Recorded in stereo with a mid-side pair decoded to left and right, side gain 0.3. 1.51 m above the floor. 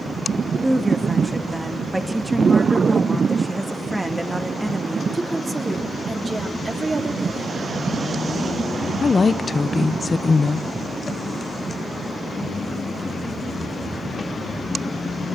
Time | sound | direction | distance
0.6 | a woman speaking | 15° right | 1.9 m
5.1 | a woman speaking | 35° right | 3.5 m
9.0 | a woman speaking | 50° left | 0.8 m